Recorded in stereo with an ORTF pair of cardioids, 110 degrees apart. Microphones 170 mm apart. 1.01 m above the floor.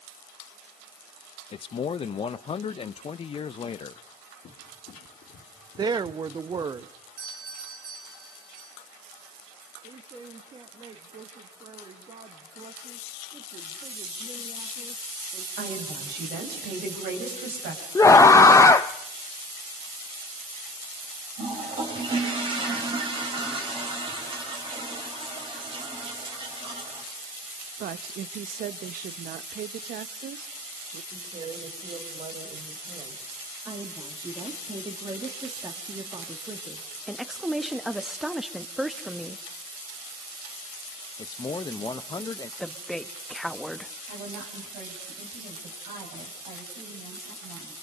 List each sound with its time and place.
1.5 s a man speaking: 35° left, 0.6 m
4.5 s a cupboard door: 50° left, 2 m
5.8 s a woman speaking: 25° right, 0.8 m
7.2 s a doorbell: 60° right, 9 m
9.8 s a woman speaking: 30° right, 1.7 m
15.6 s a woman speaking: 65° right, 5.5 m
17.9 s a scream: 20° left, 0.6 m
21.4 s a toilet flushing: 30° right, 5.5 m
27.8 s a woman speaking: 65° right, 0.9 m
31.1 s a woman speaking: 45° right, 4.5 m
33.7 s a woman speaking: 20° right, 2 m
37.1 s a woman speaking: 5° right, 1.2 m
41.2 s a man speaking: 25° left, 0.7 m
42.6 s a woman speaking: 5° left, 1.0 m
44.1 s a woman speaking: 65° right, 7 m